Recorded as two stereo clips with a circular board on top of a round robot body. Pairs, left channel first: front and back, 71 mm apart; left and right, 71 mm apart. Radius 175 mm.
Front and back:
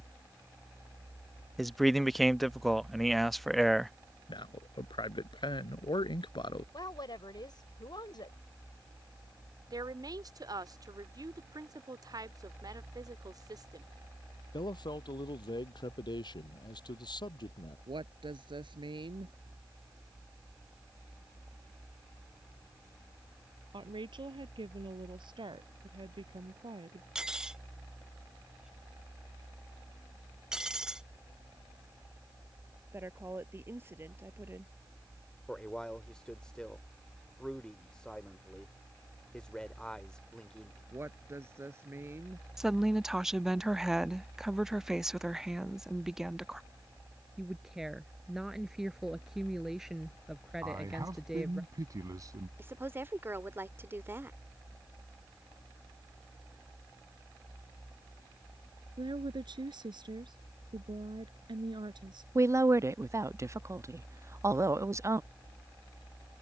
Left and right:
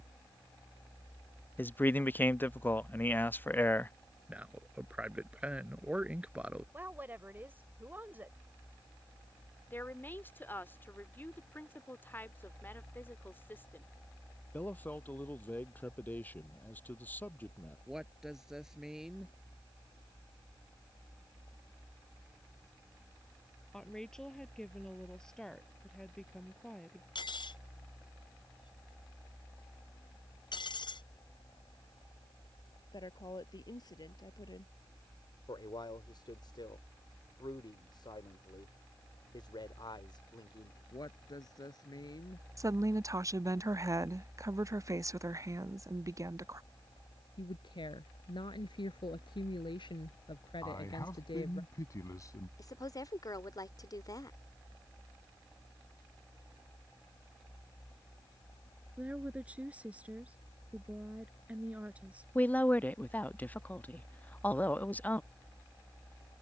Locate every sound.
1.6 s a man speaking: 85° left
4.3 s a man speaking: 15° right
6.7 s a woman speaking: 25° right
9.7 s a woman speaking: 150° left
14.5 s a man speaking: 25° left
17.9 s a woman speaking: 175° right
23.7 s a woman speaking: 175° left
27.1 s cutlery clinking: 100° left
32.9 s a woman speaking: 120° left
35.5 s a man speaking: 80° left
40.9 s a woman speaking: 120° left
42.6 s a woman speaking: 100° right
47.4 s a woman speaking: 95° left
50.6 s a man speaking: 135° left
52.6 s a woman speaking: 120° left
59.0 s a woman speaking: 160° right
62.4 s a woman speaking: 150° left